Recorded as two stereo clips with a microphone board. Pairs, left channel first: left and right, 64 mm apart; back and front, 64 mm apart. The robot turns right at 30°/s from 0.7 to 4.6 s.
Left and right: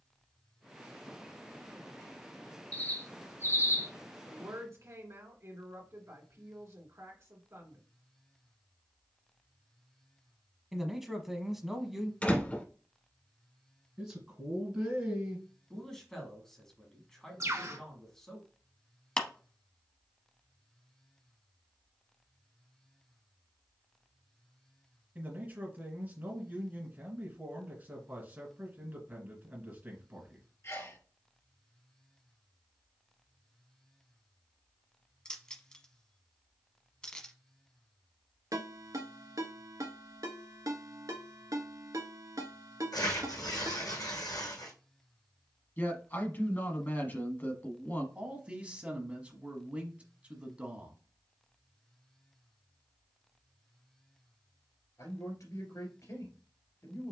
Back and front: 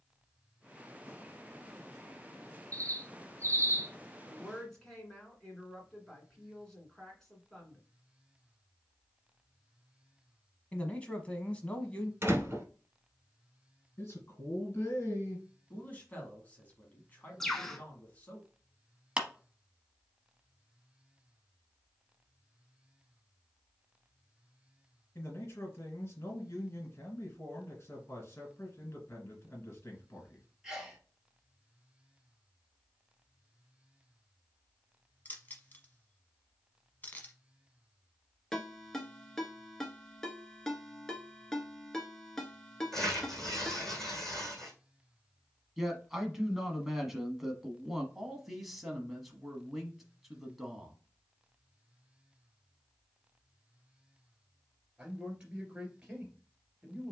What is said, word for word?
The words came out, interrupted by peals and cracks of thunder. In the nature of things, no you... It's a cold day. Foolish fellow, says Wendy. Try to put it on with soap. In the nature of things, no union can be formed except by separate, independent, and distinct parties. Yet I do not imagine that the one, all these sentiments were linked to the dawn. I'm going to be a great king, and you will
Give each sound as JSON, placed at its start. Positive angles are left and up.
{"t": 2.7, "sound": "a bird", "azimuth_deg": 20, "distance_m": 1.0}
{"t": 4.2, "sound": "a woman speaking", "azimuth_deg": -110, "distance_m": 2.0}
{"t": 10.7, "sound": "a man speaking", "azimuth_deg": -170, "distance_m": 1.0}
{"t": 12.2, "sound": "a door slam", "azimuth_deg": 30, "distance_m": 1.2}
{"t": 14.0, "sound": "a man speaking", "azimuth_deg": -155, "distance_m": 2.0}
{"t": 15.7, "sound": "a man speaking", "azimuth_deg": 160, "distance_m": 1.8}
{"t": 17.4, "sound": "a bird", "azimuth_deg": -95, "distance_m": 0.8}
{"t": 19.2, "sound": "a clap", "azimuth_deg": 50, "distance_m": 0.8}
{"t": 25.1, "sound": "a man speaking", "azimuth_deg": -145, "distance_m": 2.0}
{"t": 30.6, "sound": "a sneeze", "azimuth_deg": 80, "distance_m": 2.0}
{"t": 35.2, "sound": "keys jangling", "azimuth_deg": 155, "distance_m": 1.0}
{"t": 38.5, "sound": "a ringtone", "azimuth_deg": -95, "distance_m": 1.0}
{"t": 42.9, "sound": "tearing paper", "azimuth_deg": 95, "distance_m": 2.5}
{"t": 45.8, "sound": "a man speaking", "azimuth_deg": 80, "distance_m": 1.1}
{"t": 48.1, "sound": "a man speaking", "azimuth_deg": -80, "distance_m": 1.0}
{"t": 55.0, "sound": "a man speaking", "azimuth_deg": 75, "distance_m": 2.0}